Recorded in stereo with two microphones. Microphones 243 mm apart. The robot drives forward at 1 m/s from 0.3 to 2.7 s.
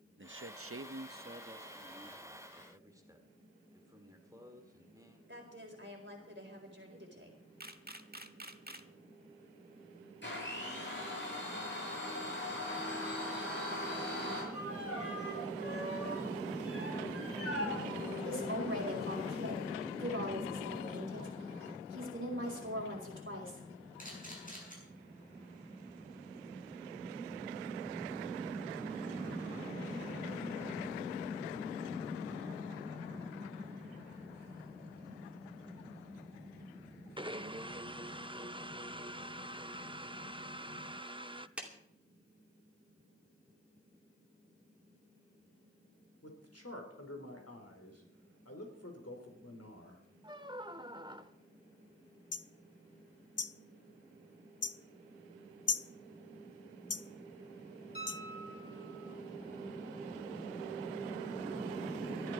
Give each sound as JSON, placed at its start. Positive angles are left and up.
{"t": 0.2, "sound": "a man speaking", "side_deg": -50, "distance_m": 0.6}
{"t": 5.3, "sound": "a woman speaking", "side_deg": -50, "distance_m": 4.5}
{"t": 7.6, "sound": "a camera shutter", "side_deg": -40, "distance_m": 1.0}
{"t": 10.2, "sound": "a blender", "side_deg": 50, "distance_m": 7.5}
{"t": 14.5, "sound": "a violin", "side_deg": 70, "distance_m": 8.0}
{"t": 18.2, "sound": "a woman speaking", "side_deg": -55, "distance_m": 4.0}
{"t": 24.0, "sound": "a camera shutter", "side_deg": 35, "distance_m": 7.0}
{"t": 37.2, "sound": "a blender", "side_deg": -20, "distance_m": 0.5}
{"t": 41.6, "sound": "a clap", "side_deg": -5, "distance_m": 2.5}
{"t": 46.2, "sound": "a man speaking", "side_deg": 80, "distance_m": 3.5}
{"t": 50.2, "sound": "a squeak", "side_deg": -20, "distance_m": 0.9}
{"t": 52.3, "sound": "hammering", "side_deg": 80, "distance_m": 0.5}
{"t": 58.0, "sound": "a piano", "side_deg": -25, "distance_m": 8.0}